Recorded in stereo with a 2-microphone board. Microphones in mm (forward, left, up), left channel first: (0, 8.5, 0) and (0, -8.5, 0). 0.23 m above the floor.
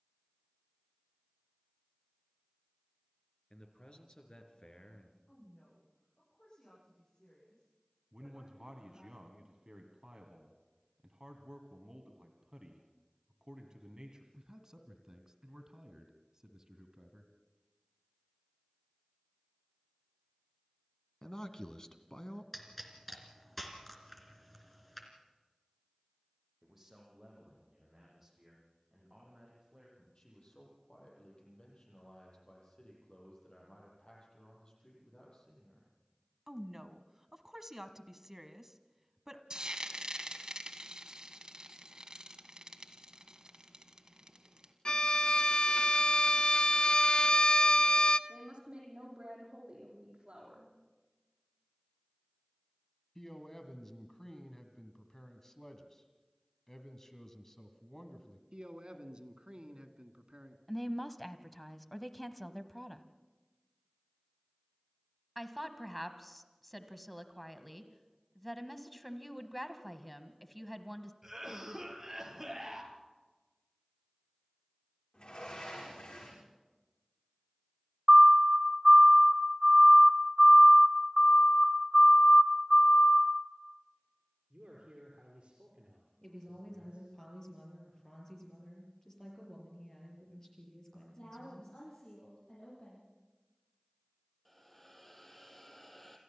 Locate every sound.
3.5 s a man speaking: 60° left (ahead or behind), 3.5 m
5.3 s a woman speaking: 50° left (ahead or behind), 9.5 m
8.1 s a man speaking: 40° right (ahead or behind), 1.7 m
14.3 s a man speaking: 30° right (ahead or behind), 2 m
21.2 s a man speaking: 35° left (ahead or behind), 1.6 m
22.5 s a pop: 5° left (ahead or behind), 3 m
26.6 s a man speaking: 10° right (ahead or behind), 9 m
30.1 s a man speaking: 55° left (ahead or behind), 8 m
36.5 s a woman speaking: 15° right (ahead or behind), 1.3 m
39.5 s frying: 45° right (ahead or behind), 1.9 m
44.9 s a violin: 50° left (ahead or behind), 0.6 m
48.3 s a woman speaking: 55° right (ahead or behind), 9 m
53.1 s a man speaking: 25° left (ahead or behind), 1.8 m
58.5 s a man speaking: 55° right (ahead or behind), 1.8 m
60.7 s a woman speaking: 10° left (ahead or behind), 1.0 m
65.3 s a woman speaking: 5° left (ahead or behind), 1.5 m
71.2 s a cough: 15° right (ahead or behind), 4 m
75.1 s a sliding door: 60° left (ahead or behind), 9 m
78.1 s a siren: 25° right (ahead or behind), 2 m; by 83.2 s 45° left (ahead or behind), 3 m
84.5 s a man speaking: 65° right (ahead or behind), 4.5 m
86.2 s a woman speaking: 30° left (ahead or behind), 6 m
91.2 s a woman speaking: 70° left (ahead or behind), 7 m
94.5 s a hiss: 10° left (ahead or behind), 2.5 m